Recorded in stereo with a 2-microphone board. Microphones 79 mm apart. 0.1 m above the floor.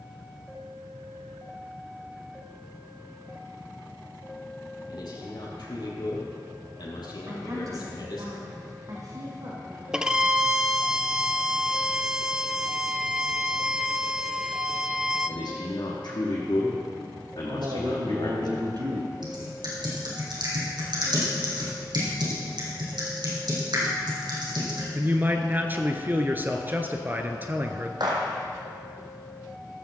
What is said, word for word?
And is he not truly good? And must he not wear a medicine? 看希特。And is he not truly good? And must he not wear a medicine? And you might naturally feel yourself justified in telling her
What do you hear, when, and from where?
4.9 s a man speaking: 65° left (ahead or behind), 4 m
7.3 s a woman speaking: 50° right (ahead or behind), 4 m
9.9 s a violin: 10° right (ahead or behind), 0.5 m
15.3 s a man speaking: 65° left (ahead or behind), 4.5 m
17.5 s a man speaking: 60° right (ahead or behind), 3 m
19.2 s typing on a keyboard: 70° right (ahead or behind), 4.5 m
24.9 s a man speaking: 25° right (ahead or behind), 1.3 m
28.0 s a gunshot: 65° right (ahead or behind), 2.5 m